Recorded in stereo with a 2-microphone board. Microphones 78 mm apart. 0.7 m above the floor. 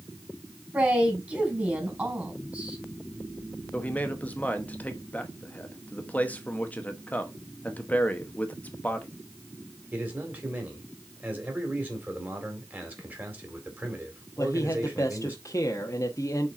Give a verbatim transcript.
Pray give me an alms. So he made up his mind to take back the head to the place from which it had come, and to bury it with its body. It is none too many, as every reason for the modern, as contrasted with the primitive, well, he had the best of care, and at the end,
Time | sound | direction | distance
0.7 | a man speaking | 20° right (ahead or behind) | 4 m
3.7 | a man speaking | 20° left (ahead or behind) | 1.1 m
9.9 | a man speaking | 25° right (ahead or behind) | 3 m
14.4 | a man speaking | 45° left (ahead or behind) | 1.0 m